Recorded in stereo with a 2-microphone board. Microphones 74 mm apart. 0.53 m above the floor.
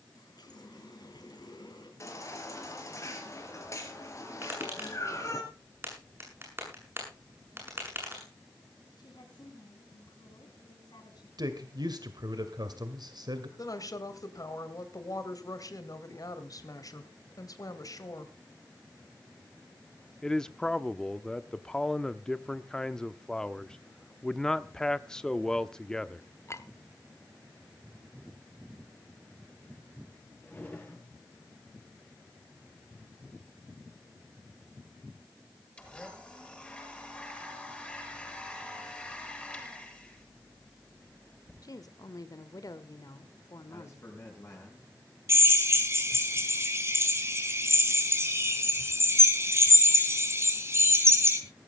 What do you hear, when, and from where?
0.1 s a running tap: 70° left (ahead or behind), 3.5 m
2.0 s a baby crying: 45° left (ahead or behind), 4 m
4.4 s tapping: 30° right (ahead or behind), 7 m
9.0 s a woman speaking: 70° left (ahead or behind), 5.5 m
11.4 s a man speaking: 70° right (ahead or behind), 1.8 m
13.6 s a woman speaking: 55° left (ahead or behind), 2 m
20.2 s a man speaking: 10° left (ahead or behind), 0.8 m
26.5 s a clink: 40° left (ahead or behind), 0.9 m
30.4 s a drawer: 25° left (ahead or behind), 5 m
35.8 s a blender: 15° left (ahead or behind), 7 m
41.6 s a woman speaking: 60° left (ahead or behind), 1.5 m
43.7 s a man speaking: 35° left (ahead or behind), 5 m
45.3 s a drill: 35° right (ahead or behind), 3 m